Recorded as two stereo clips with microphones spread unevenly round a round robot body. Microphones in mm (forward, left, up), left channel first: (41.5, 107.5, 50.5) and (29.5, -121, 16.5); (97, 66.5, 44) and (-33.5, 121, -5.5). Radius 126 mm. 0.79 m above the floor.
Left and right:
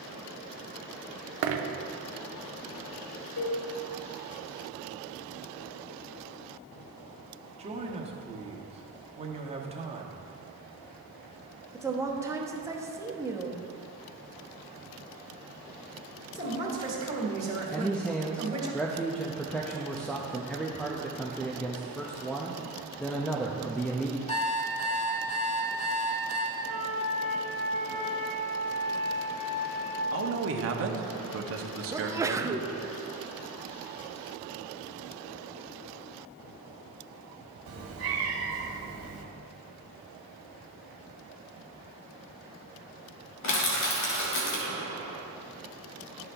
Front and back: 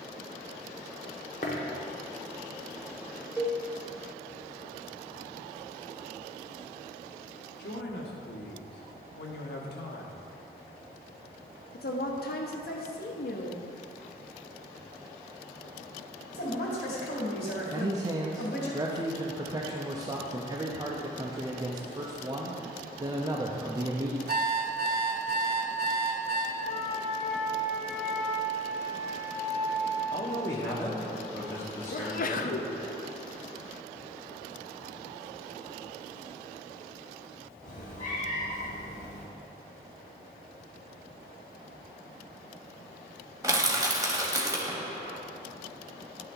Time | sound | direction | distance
1.4 | a dropped coin | 70° right | 0.7 m
3.4 | a cowbell | 80° left | 1.7 m
7.6 | a man speaking | 35° right | 1.2 m
11.7 | a woman speaking | 25° right | 1.1 m
16.3 | a man speaking | 40° right | 1.7 m
17.7 | a man speaking | straight behind | 0.5 m
24.3 | an alarm clock | 155° left | 2.5 m
26.5 | a flute | 55° right | 1.4 m
30.1 | a man speaking | 110° right | 1.0 m
31.9 | a sneeze | 35° right | 0.7 m
37.7 | a cat meowing | 70° right | 1.5 m
43.4 | crushing | 85° left | 1.9 m